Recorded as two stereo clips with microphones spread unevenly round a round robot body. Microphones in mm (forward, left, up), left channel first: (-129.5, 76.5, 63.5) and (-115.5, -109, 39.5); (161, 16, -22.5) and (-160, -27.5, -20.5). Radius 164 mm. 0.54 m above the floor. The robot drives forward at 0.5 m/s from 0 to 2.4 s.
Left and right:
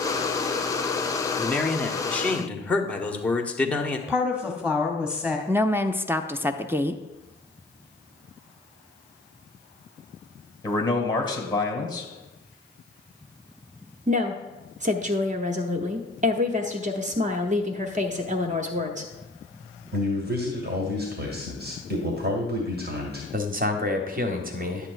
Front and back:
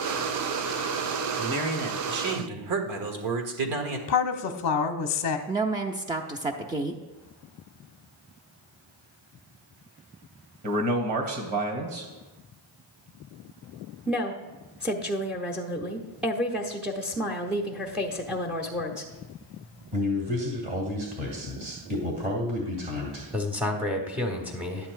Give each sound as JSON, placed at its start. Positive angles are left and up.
{"t": 1.4, "sound": "a man speaking", "azimuth_deg": -175, "distance_m": 1.3}
{"t": 4.1, "sound": "a woman speaking", "azimuth_deg": -10, "distance_m": 0.9}
{"t": 5.5, "sound": "a woman speaking", "azimuth_deg": -115, "distance_m": 0.6}
{"t": 10.6, "sound": "a man speaking", "azimuth_deg": 165, "distance_m": 3.0}
{"t": 14.1, "sound": "a woman speaking", "azimuth_deg": -85, "distance_m": 1.0}
{"t": 19.9, "sound": "a man speaking", "azimuth_deg": -110, "distance_m": 2.0}
{"t": 23.3, "sound": "a man speaking", "azimuth_deg": -90, "distance_m": 1.3}